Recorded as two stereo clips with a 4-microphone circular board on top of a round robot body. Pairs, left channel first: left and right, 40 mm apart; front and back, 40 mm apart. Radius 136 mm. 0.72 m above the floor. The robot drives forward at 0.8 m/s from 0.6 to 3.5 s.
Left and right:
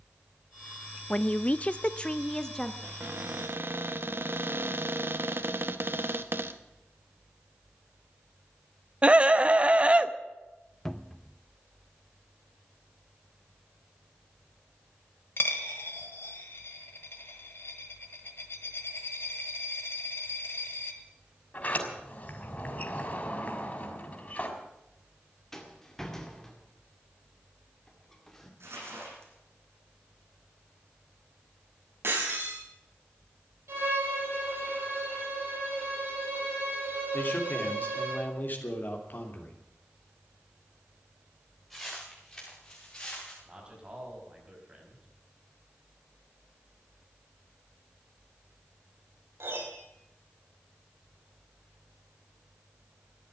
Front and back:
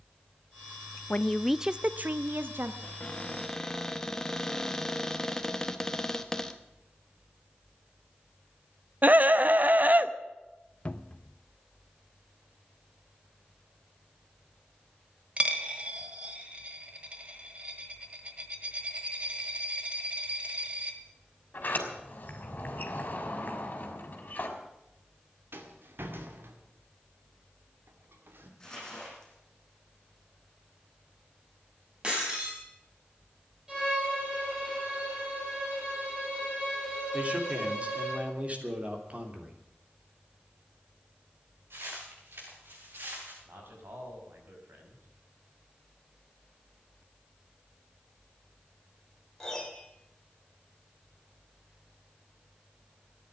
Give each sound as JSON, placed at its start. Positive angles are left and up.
{"t": 1.1, "sound": "a woman speaking", "azimuth_deg": 40, "distance_m": 0.6}
{"t": 2.8, "sound": "a cupboard door", "azimuth_deg": -50, "distance_m": 1.3}
{"t": 9.0, "sound": "a scream", "azimuth_deg": -145, "distance_m": 0.9}
{"t": 10.8, "sound": "a cupboard door", "azimuth_deg": 20, "distance_m": 1.0}
{"t": 15.4, "sound": "a dropped coin", "azimuth_deg": 125, "distance_m": 1.4}
{"t": 21.5, "sound": "a sliding door", "azimuth_deg": 40, "distance_m": 3.0}
{"t": 25.5, "sound": "a rattle", "azimuth_deg": 170, "distance_m": 2.0}
{"t": 28.6, "sound": "crumpling", "azimuth_deg": -75, "distance_m": 8.0}
{"t": 32.0, "sound": "breaking glass", "azimuth_deg": -115, "distance_m": 5.0}
{"t": 33.7, "sound": "a violin", "azimuth_deg": -105, "distance_m": 7.5}
{"t": 37.1, "sound": "a man speaking", "azimuth_deg": 130, "distance_m": 3.0}
{"t": 41.7, "sound": "footsteps", "azimuth_deg": 175, "distance_m": 7.5}
{"t": 43.5, "sound": "a man speaking", "azimuth_deg": -155, "distance_m": 5.5}
{"t": 49.4, "sound": "a piano", "azimuth_deg": -80, "distance_m": 3.5}